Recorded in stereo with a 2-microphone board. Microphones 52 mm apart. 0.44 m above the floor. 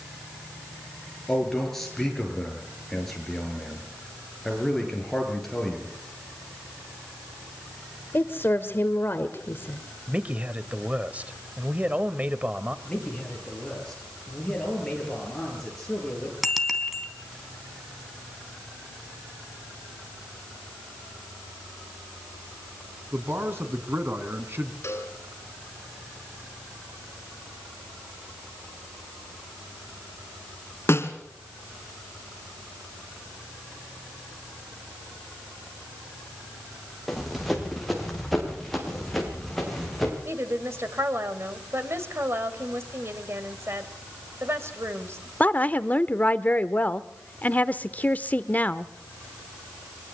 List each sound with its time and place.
1.3 s a man speaking: 5° left (ahead or behind), 7.5 m
8.1 s a woman speaking: 50° left (ahead or behind), 1.5 m
10.1 s a man speaking: 30° right (ahead or behind), 1.5 m
12.8 s a man speaking: 15° left (ahead or behind), 9.5 m
16.4 s a bicycle bell: 5° right (ahead or behind), 2.5 m
23.1 s a man speaking: 50° right (ahead or behind), 3.5 m
24.8 s a cowbell: 55° left (ahead or behind), 5.5 m
30.9 s a snare drum: 55° left (ahead or behind), 3 m
37.1 s running footsteps: centre (ahead or behind), 6 m; by 40.1 s 5° left (ahead or behind), 9 m
40.2 s a woman speaking: 60° right (ahead or behind), 2.5 m
45.4 s a woman speaking: 35° left (ahead or behind), 0.9 m